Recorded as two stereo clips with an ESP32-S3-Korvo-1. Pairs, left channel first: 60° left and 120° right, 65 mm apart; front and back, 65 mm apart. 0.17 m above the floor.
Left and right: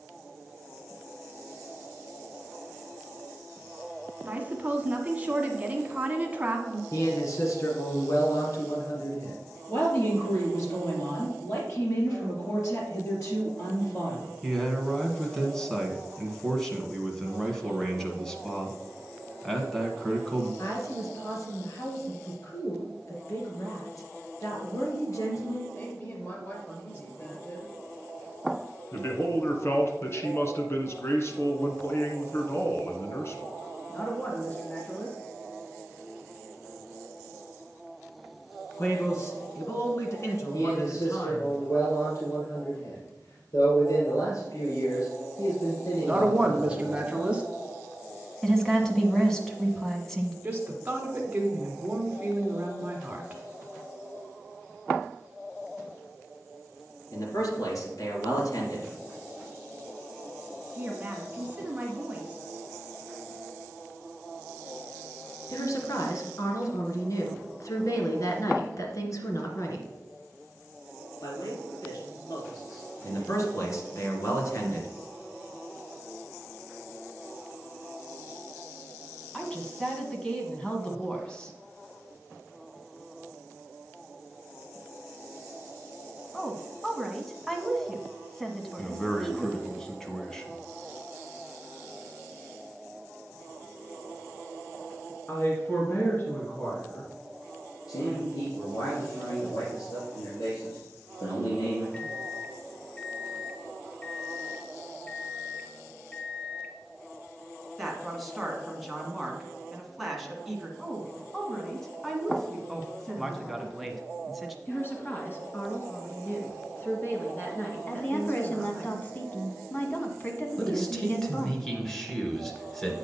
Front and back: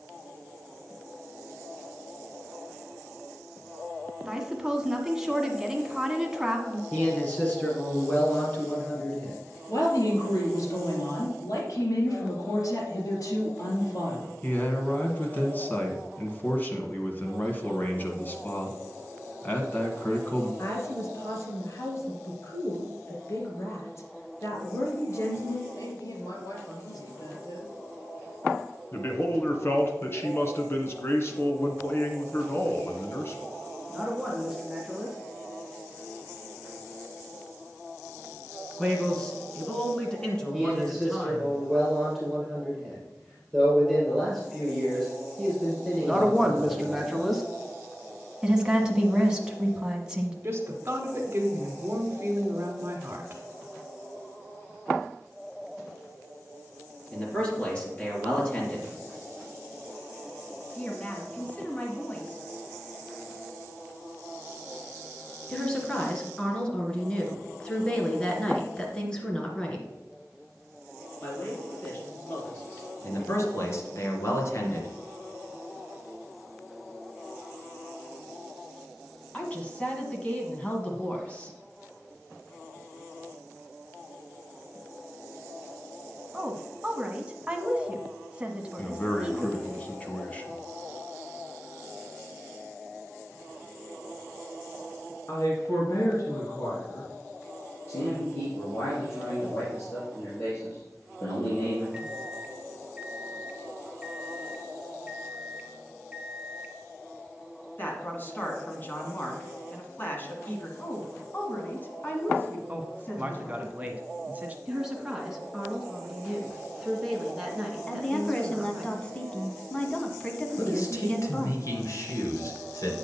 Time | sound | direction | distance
4.2 | a woman speaking | 110° right | 1.2 m
6.9 | a man speaking | 65° left | 2 m
9.7 | a woman speaking | 25° left | 3.5 m
14.4 | a man speaking | 15° right | 1.3 m
20.6 | a woman speaking | 35° left | 3 m
25.7 | a woman speaking | 10° left | 3.5 m
28.9 | a man speaking | 30° left | 1.5 m
33.9 | a man speaking | 100° left | 1.7 m
38.8 | a man speaking | 75° left | 2 m
40.5 | a man speaking | 85° left | 2.5 m
46.0 | a man speaking | 100° right | 1.0 m
48.4 | a woman speaking | 135° left | 1.3 m
50.4 | a woman speaking | 170° right | 1.3 m
57.1 | a man speaking | 70° left | 3 m
60.8 | a woman speaking | 65° right | 1.4 m
65.5 | a woman speaking | 75° left | 1.9 m
71.2 | a man speaking | 50° left | 4 m
73.0 | a man speaking | 35° left | 2.5 m
79.3 | a woman speaking | 10° left | 1.6 m
86.3 | a woman speaking | 145° left | 1.1 m
88.8 | a man speaking | 10° right | 1.1 m
95.3 | a man speaking | 10° left | 2 m
97.9 | a man speaking | 50° left | 4 m
101.9 | a microwave | 115° left | 1.1 m
107.8 | a man speaking | 35° right | 1.8 m
110.8 | a woman speaking | 25° right | 1.8 m
112.7 | a man speaking | 155° left | 1.2 m
114.7 | a woman speaking | 100° left | 2 m
117.9 | a woman speaking | 50° left | 1.2 m
120.6 | a man speaking | 20° right | 2 m